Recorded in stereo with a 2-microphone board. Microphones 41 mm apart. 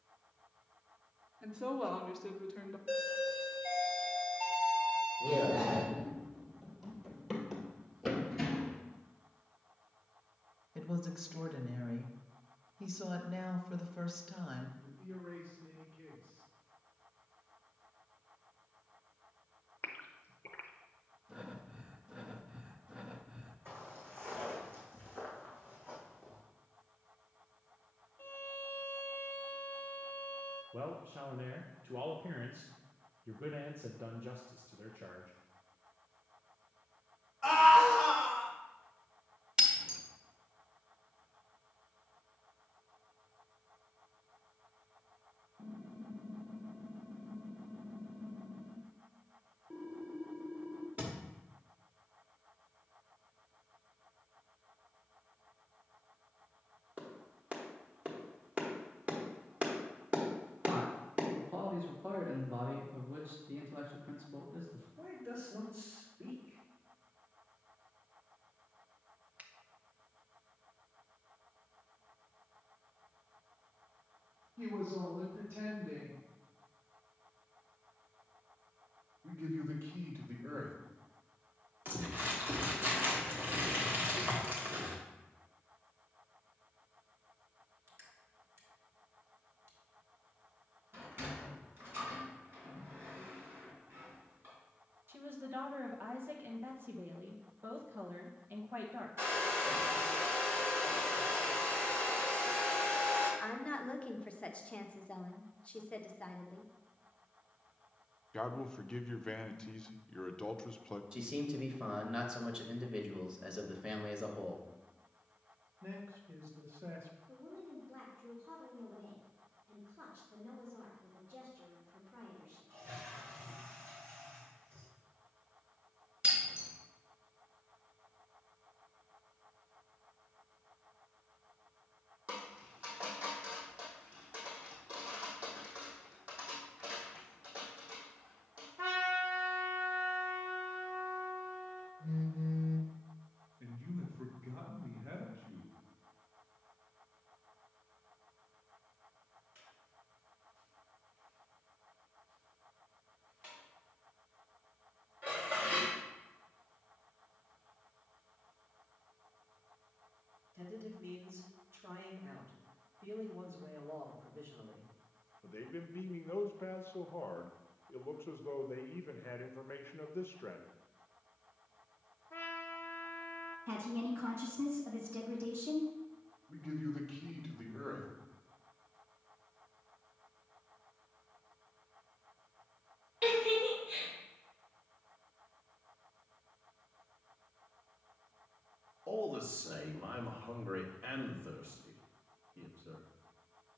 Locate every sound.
1.4 s a woman speaking: 25° right (ahead or behind), 0.9 m; by 2.8 s 25° left (ahead or behind), 0.8 m
2.9 s a doorbell: 35° right (ahead or behind), 2.5 m
5.9 s running footsteps: 15° right (ahead or behind), 2.5 m; by 8.8 s centre (ahead or behind), 1.2 m
10.8 s a woman speaking: 10° right (ahead or behind), 1.1 m
14.8 s a man speaking: 50° right (ahead or behind), 3.5 m
19.8 s a gasp: 60° left (ahead or behind), 0.6 m
21.3 s breathing: 25° right (ahead or behind), 0.5 m
23.6 s footsteps: 65° right (ahead or behind), 2.5 m; by 26.4 s 30° right (ahead or behind), 2.5 m
28.2 s a violin: 55° left (ahead or behind), 0.5 m
30.7 s a man speaking: 55° right (ahead or behind), 0.6 m
37.4 s a scream: 15° right (ahead or behind), 1.9 m
39.6 s breaking glass: 20° right (ahead or behind), 1.0 m
45.6 s typing on a keyboard: 25° right (ahead or behind), 1.2 m
51.0 s a thud: 45° right (ahead or behind), 1.3 m
57.0 s a clap: 35° right (ahead or behind), 1.3 m
60.7 s a man speaking: 55° right (ahead or behind), 1.4 m
65.0 s a woman speaking: 90° right, 1.6 m
69.4 s a finger snap: 35° right (ahead or behind), 0.5 m
74.6 s a woman speaking: 75° right (ahead or behind), 1.6 m
79.2 s a man speaking: 70° right (ahead or behind), 1.8 m
81.8 s crumpling: 50° right (ahead or behind), 1.4 m
87.9 s crushing: 80° right, 1.8 m
90.9 s a sliding door: 55° right (ahead or behind), 2.5 m
95.1 s a woman speaking: 50° right (ahead or behind), 1.1 m
99.2 s a hair dryer: 70° right (ahead or behind), 2.0 m
103.4 s a woman speaking: 30° left (ahead or behind), 0.7 m
108.3 s a man speaking: 15° left (ahead or behind), 0.6 m
111.1 s a man speaking: 20° right (ahead or behind), 1.2 m
115.8 s a man speaking: 70° right (ahead or behind), 1.4 m
117.3 s a woman speaking: 55° right (ahead or behind), 3 m
122.7 s a toilet flushing: 70° right (ahead or behind), 2.5 m
126.2 s breaking glass: 30° right (ahead or behind), 3.5 m
132.3 s a dropped coin: 40° right (ahead or behind), 2.5 m
138.8 s a trumpet: 80° right, 1.4 m
142.0 s a phone buzzing: 60° right (ahead or behind), 3.5 m
143.6 s a man speaking: 65° right (ahead or behind), 1.6 m
149.6 s a squeak: 40° right (ahead or behind), 3 m
155.2 s dishes clattering: 45° right (ahead or behind), 2.5 m
160.5 s a man speaking: 70° right (ahead or behind), 1.6 m
165.4 s a man speaking: 65° left (ahead or behind), 0.6 m
172.3 s a trumpet: 60° left (ahead or behind), 0.8 m
173.7 s a woman speaking: 60° right (ahead or behind), 1.7 m
176.5 s a man speaking: 15° right (ahead or behind), 1.4 m
183.2 s a giggle: 35° right (ahead or behind), 2 m
189.1 s a man speaking: 65° right (ahead or behind), 1.2 m